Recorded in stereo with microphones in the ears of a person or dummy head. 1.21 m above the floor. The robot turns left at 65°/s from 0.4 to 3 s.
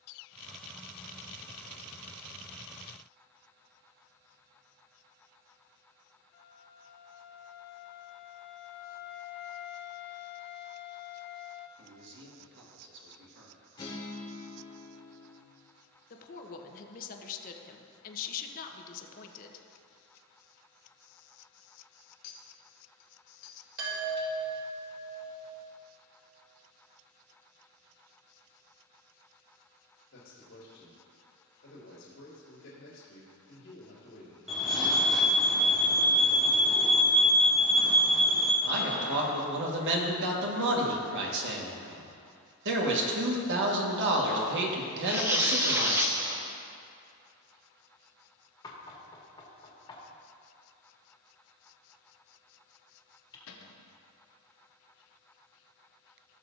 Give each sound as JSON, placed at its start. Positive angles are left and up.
{"t": 6.3, "sound": "a flute", "side_deg": 55, "distance_m": 0.6}
{"t": 11.8, "sound": "a man speaking", "side_deg": -65, "distance_m": 1.9}
{"t": 13.8, "sound": "a guitar", "side_deg": 25, "distance_m": 1.9}
{"t": 16.1, "sound": "a woman speaking", "side_deg": 45, "distance_m": 1.0}
{"t": 22.2, "sound": "a clink", "side_deg": 75, "distance_m": 1.0}
{"t": 23.8, "sound": "a chime", "side_deg": -55, "distance_m": 3.0}
{"t": 30.1, "sound": "a man speaking", "side_deg": 70, "distance_m": 3.5}
{"t": 34.5, "sound": "a fire alarm", "side_deg": 0, "distance_m": 1.3}
{"t": 38.6, "sound": "a man speaking", "side_deg": -65, "distance_m": 1.8}
{"t": 45.1, "sound": "tearing paper", "side_deg": -5, "distance_m": 0.5}
{"t": 48.6, "sound": "knocking", "side_deg": 25, "distance_m": 1.6}
{"t": 53.5, "sound": "a cupboard door", "side_deg": 65, "distance_m": 1.0}